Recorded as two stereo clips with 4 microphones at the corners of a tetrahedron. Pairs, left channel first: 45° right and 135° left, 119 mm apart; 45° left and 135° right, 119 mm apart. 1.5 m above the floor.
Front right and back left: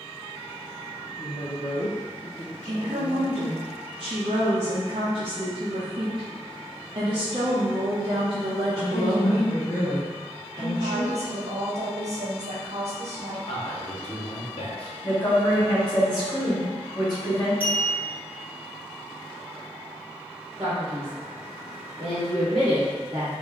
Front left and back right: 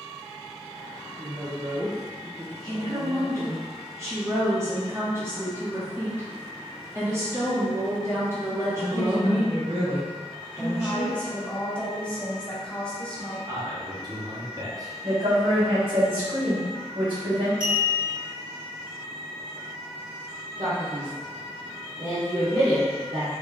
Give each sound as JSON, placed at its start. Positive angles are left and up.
{"t": 1.2, "sound": "a woman speaking", "azimuth_deg": -75, "distance_m": 0.6}
{"t": 2.7, "sound": "a woman speaking", "azimuth_deg": 170, "distance_m": 0.7}
{"t": 8.8, "sound": "a woman speaking", "azimuth_deg": -105, "distance_m": 1.5}
{"t": 10.6, "sound": "a woman speaking", "azimuth_deg": 125, "distance_m": 1.0}
{"t": 13.5, "sound": "a man speaking", "azimuth_deg": -80, "distance_m": 1.0}
{"t": 15.0, "sound": "a woman speaking", "azimuth_deg": -95, "distance_m": 2.0}
{"t": 17.6, "sound": "a clink", "azimuth_deg": -85, "distance_m": 1.4}
{"t": 20.6, "sound": "a man speaking", "azimuth_deg": -165, "distance_m": 1.1}